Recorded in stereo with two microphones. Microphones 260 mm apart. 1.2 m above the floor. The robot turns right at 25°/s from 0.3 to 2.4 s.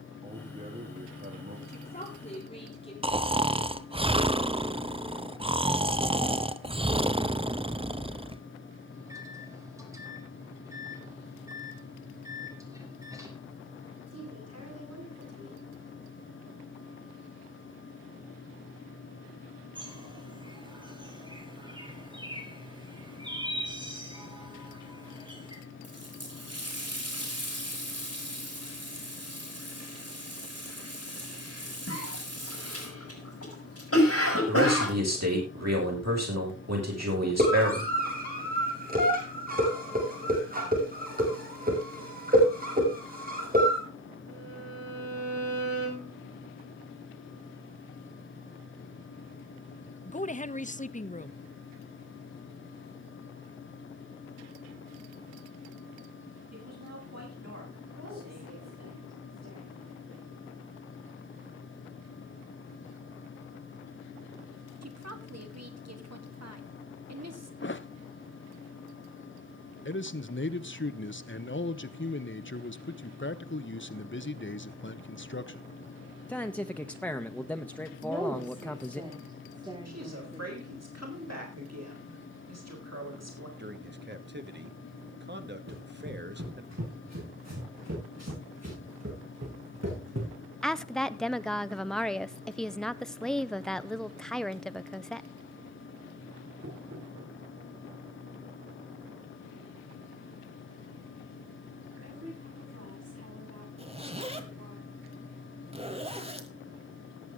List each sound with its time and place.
0.2 s a man speaking: 160° right, 2.5 m; by 1.6 s 130° right, 2.5 m
1.7 s a woman speaking: 40° left (ahead or behind), 4.5 m; by 2.9 s 20° left (ahead or behind), 4.5 m
3.0 s snoring: 20° right (ahead or behind), 0.6 m
8.9 s a microwave: 10° right (ahead or behind), 2.5 m
14.0 s a woman speaking: 70° right (ahead or behind), 10 m
19.8 s a bird: 15° right (ahead or behind), 4 m
25.8 s a running tap: 70° right (ahead or behind), 5 m
31.9 s a cough: 60° left (ahead or behind), 6 m
34.5 s a man speaking: 85° right, 6 m
37.4 s a scream: 35° right (ahead or behind), 6 m
44.3 s a violin: 60° right (ahead or behind), 4 m
50.0 s a woman speaking: 30° left (ahead or behind), 0.6 m
56.5 s a man speaking: 90° right, 9 m
57.9 s a woman speaking: 80° right, 8.5 m
64.8 s a woman speaking: 75° right (ahead or behind), 2 m
67.6 s a thud: 50° left (ahead or behind), 0.7 m
69.8 s a man speaking: 50° left (ahead or behind), 0.9 m
76.3 s a man speaking: 5° left (ahead or behind), 0.6 m
78.0 s a woman speaking: 15° right (ahead or behind), 2.5 m
79.8 s a woman speaking: 80° right, 4 m
83.6 s a man speaking: 45° right (ahead or behind), 1.3 m
85.7 s running footsteps: 85° right, 9.5 m; by 90.3 s 75° right (ahead or behind), 5.5 m
90.6 s a woman speaking: centre (ahead or behind), 0.6 m
96.6 s knocking: 80° right, 9 m
101.9 s a woman speaking: 70° right (ahead or behind), 10 m
103.8 s a zipper: 20° right (ahead or behind), 1.5 m